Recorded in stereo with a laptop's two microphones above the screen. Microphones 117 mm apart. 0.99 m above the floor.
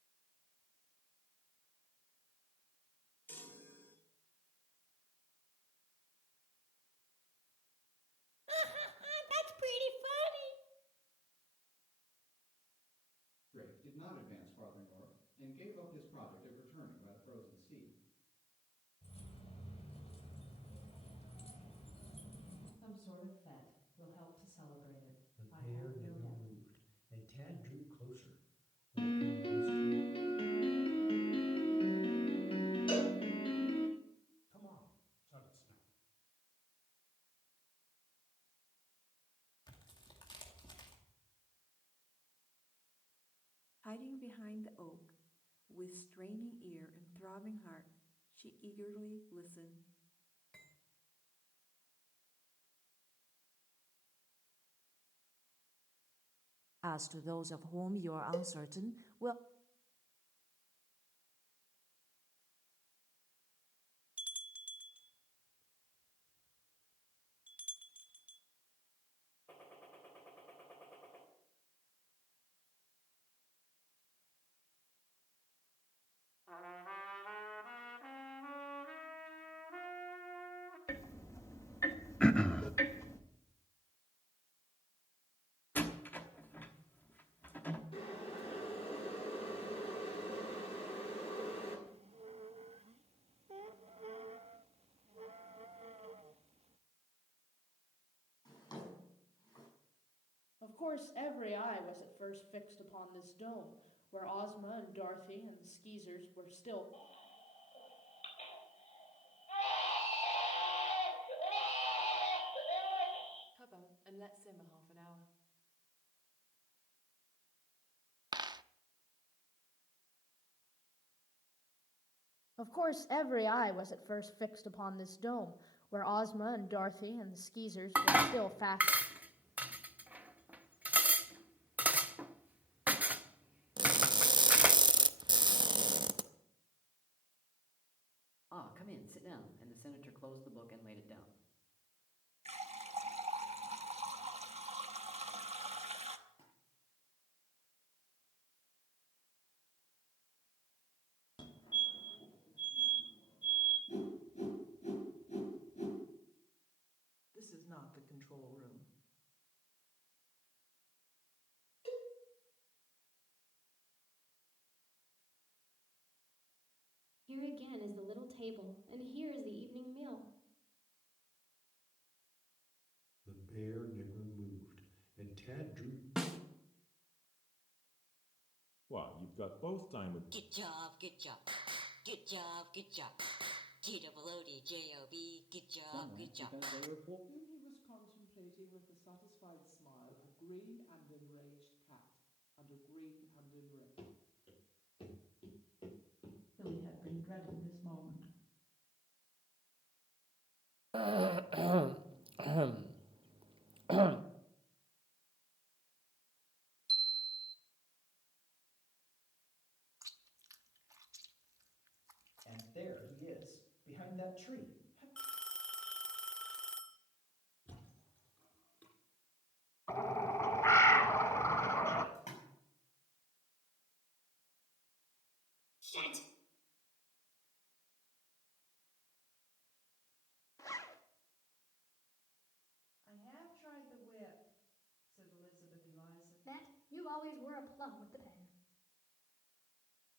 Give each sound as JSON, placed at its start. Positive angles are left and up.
{"t": 3.3, "sound": "a chime", "side_deg": 15, "distance_m": 2.0}
{"t": 8.5, "sound": "laughter", "side_deg": -65, "distance_m": 1.7}
{"t": 13.5, "sound": "a man speaking", "side_deg": 70, "distance_m": 8.0}
{"t": 19.0, "sound": "keys jangling", "side_deg": 60, "distance_m": 3.0}
{"t": 22.8, "sound": "a woman speaking", "side_deg": 50, "distance_m": 6.5}
{"t": 25.4, "sound": "a man speaking", "side_deg": 25, "distance_m": 5.5}
{"t": 29.0, "sound": "a piano", "side_deg": 50, "distance_m": 2.5}
{"t": 32.9, "sound": "a cowbell", "side_deg": 45, "distance_m": 8.5}
{"t": 34.5, "sound": "a man speaking", "side_deg": 55, "distance_m": 6.0}
{"t": 39.7, "sound": "tearing paper", "side_deg": 40, "distance_m": 2.0}
{"t": 43.8, "sound": "a woman speaking", "side_deg": 15, "distance_m": 1.6}
{"t": 50.5, "sound": "cutlery clinking", "side_deg": 10, "distance_m": 2.5}
{"t": 56.8, "sound": "a woman speaking", "side_deg": -25, "distance_m": 0.7}
{"t": 58.3, "sound": "a cowbell", "side_deg": 25, "distance_m": 1.2}
{"t": 64.2, "sound": "a bell", "side_deg": -10, "distance_m": 0.7}
{"t": 69.5, "sound": "a gunshot", "side_deg": 15, "distance_m": 3.5}
{"t": 76.5, "sound": "a trumpet", "side_deg": 5, "distance_m": 1.7}
{"t": 80.9, "sound": "ticking", "side_deg": 25, "distance_m": 1.1}
{"t": 82.2, "sound": "throat clearing", "side_deg": 10, "distance_m": 0.9}
{"t": 85.8, "sound": "a door slam", "side_deg": 15, "distance_m": 1.1}
{"t": 87.9, "sound": "boiling", "side_deg": 50, "distance_m": 9.5}
{"t": 91.9, "sound": "a squeak", "side_deg": -65, "distance_m": 0.6}
{"t": 98.5, "sound": "a drawer", "side_deg": 35, "distance_m": 5.5}
{"t": 100.6, "sound": "a woman speaking", "side_deg": 75, "distance_m": 1.9}
{"t": 106.9, "sound": "a baby crying", "side_deg": 80, "distance_m": 4.0}
{"t": 113.5, "sound": "a woman speaking", "side_deg": -10, "distance_m": 3.5}
{"t": 118.3, "sound": "a dropped coin", "side_deg": -35, "distance_m": 0.5}
{"t": 122.6, "sound": "a woman speaking", "side_deg": 30, "distance_m": 0.9}
{"t": 128.0, "sound": "dishes clattering", "side_deg": -15, "distance_m": 0.8}
{"t": 133.8, "sound": "crushing", "side_deg": -40, "distance_m": 0.7}
{"t": 138.5, "sound": "a man speaking", "side_deg": 15, "distance_m": 1.9}
{"t": 142.4, "sound": "a running tap", "side_deg": -65, "distance_m": 1.0}
{"t": 146.3, "sound": "a splash", "side_deg": 50, "distance_m": 6.5}
{"t": 151.4, "sound": "a fire alarm", "side_deg": 45, "distance_m": 3.5}
{"t": 153.9, "sound": "a whoosh", "side_deg": 80, "distance_m": 8.0}
{"t": 157.3, "sound": "a woman speaking", "side_deg": 15, "distance_m": 4.0}
{"t": 161.8, "sound": "a cowbell", "side_deg": 60, "distance_m": 5.5}
{"t": 167.3, "sound": "a woman speaking", "side_deg": -55, "distance_m": 2.5}
{"t": 173.2, "sound": "a man speaking", "side_deg": 0, "distance_m": 4.0}
{"t": 176.2, "sound": "a snare drum", "side_deg": -5, "distance_m": 1.4}
{"t": 178.9, "sound": "a man speaking", "side_deg": 60, "distance_m": 1.1}
{"t": 180.3, "sound": "singing", "side_deg": -45, "distance_m": 0.6}
{"t": 185.9, "sound": "a man speaking", "side_deg": -55, "distance_m": 1.3}
{"t": 187.3, "sound": "a woman speaking", "side_deg": 60, "distance_m": 2.5}
{"t": 194.0, "sound": "running footsteps", "side_deg": 50, "distance_m": 8.0}
{"t": 196.6, "sound": "a woman speaking", "side_deg": 25, "distance_m": 6.5}
{"t": 200.9, "sound": "a cough", "side_deg": -50, "distance_m": 0.7}
{"t": 206.9, "sound": "a chime", "side_deg": -40, "distance_m": 0.6}
{"t": 210.0, "sound": "chewing", "side_deg": -25, "distance_m": 0.7}
{"t": 212.4, "sound": "a man speaking", "side_deg": 75, "distance_m": 5.5}
{"t": 215.2, "sound": "a phone ringing", "side_deg": 5, "distance_m": 0.9}
{"t": 217.7, "sound": "a thud", "side_deg": 15, "distance_m": 9.5}
{"t": 219.9, "sound": "a bird", "side_deg": 25, "distance_m": 1.1}
{"t": 222.2, "sound": "a splash", "side_deg": 85, "distance_m": 6.0}
{"t": 225.8, "sound": "a shout", "side_deg": 80, "distance_m": 3.5}
{"t": 230.6, "sound": "a zipper", "side_deg": 30, "distance_m": 0.7}
{"t": 233.0, "sound": "a woman speaking", "side_deg": 25, "distance_m": 6.0}
{"t": 236.4, "sound": "a woman speaking", "side_deg": 25, "distance_m": 3.5}